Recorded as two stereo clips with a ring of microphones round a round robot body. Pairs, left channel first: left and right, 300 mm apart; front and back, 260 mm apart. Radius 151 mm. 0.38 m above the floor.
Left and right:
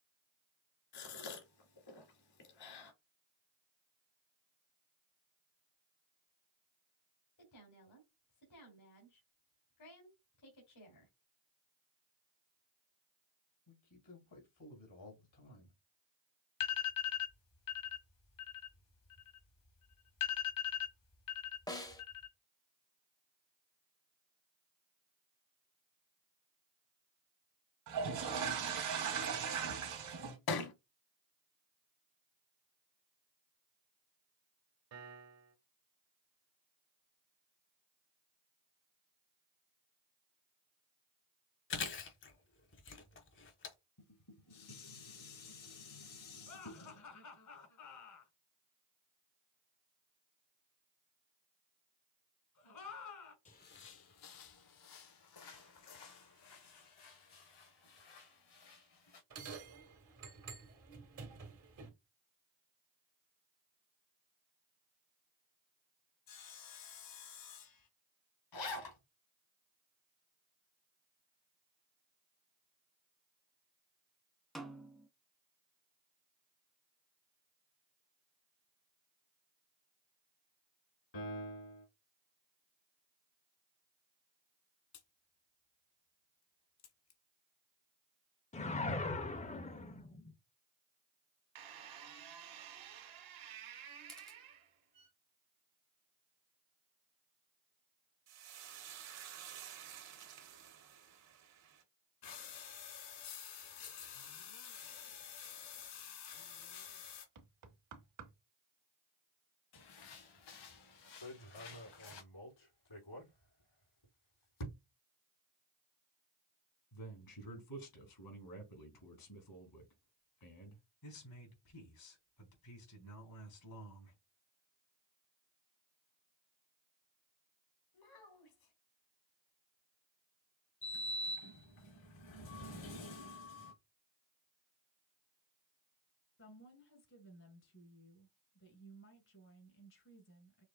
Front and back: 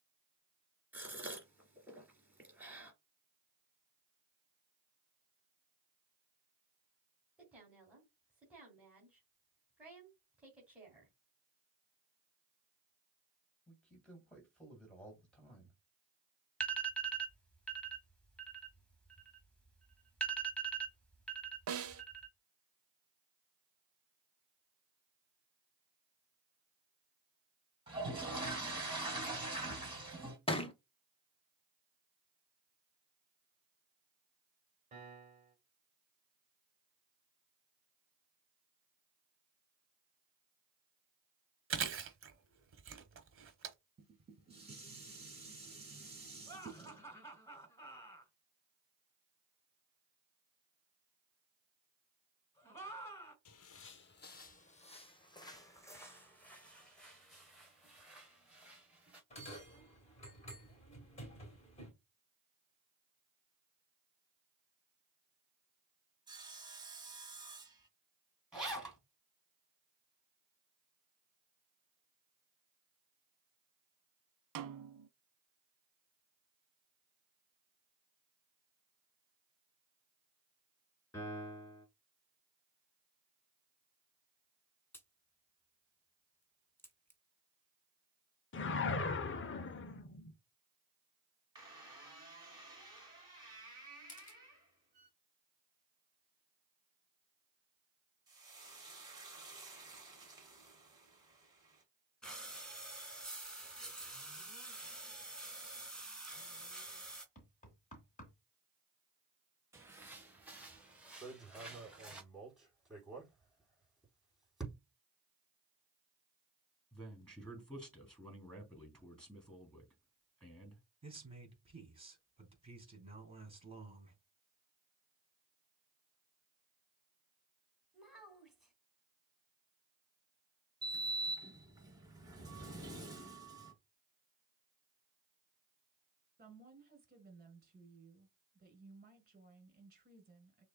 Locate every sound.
0.9 s a gasp: 95° left, 2.5 m
7.4 s a woman speaking: 95° left, 3 m
13.7 s a man speaking: 85° left, 2.5 m
16.6 s an alarm: 85° left, 1.7 m
21.7 s a snare drum: 165° left, 0.9 m
27.9 s a toilet flushing: 110° right, 2 m
30.5 s a thud: 70° left, 1.1 m
34.9 s a piano: 120° right, 1.1 m
41.7 s chewing: 140° left, 1.2 m
44.0 s dishes clattering: 115° left, 3.5 m
46.5 s laughter: 80° left, 2.5 m
53.5 s footsteps: 25° left, 0.8 m; by 59.2 s 95° left, 3.5 m
59.3 s a bell: 60° right, 2.0 m
66.3 s sawing: 105° left, 1.7 m
68.5 s a zipper: 90° left, 4 m
74.5 s a snare drum: straight behind, 0.7 m
81.1 s a piano: 80° left, 2.5 m
84.9 s a crack: 80° left, 1.6 m
88.5 s a whoosh: 30° left, 0.5 m
91.5 s a squeak: 105° right, 1.7 m
94.1 s a camera shutter: straight ahead, 1.5 m
98.3 s frying: 105° right, 1.5 m
102.2 s breathing: 90° left, 2 m
107.3 s knocking: 65° right, 1.5 m
109.7 s footsteps: 100° left, 1.4 m; by 112.2 s 95° left, 4 m
111.2 s hammering: 90° left, 4 m
116.9 s a man speaking: 85° left, 3.5 m
121.0 s a man speaking: 115° left, 3.5 m
127.9 s a child speaking: 90° left, 2.5 m
130.8 s a sliding door: 105° left, 3.5 m
136.4 s a woman speaking: 130° left, 2.5 m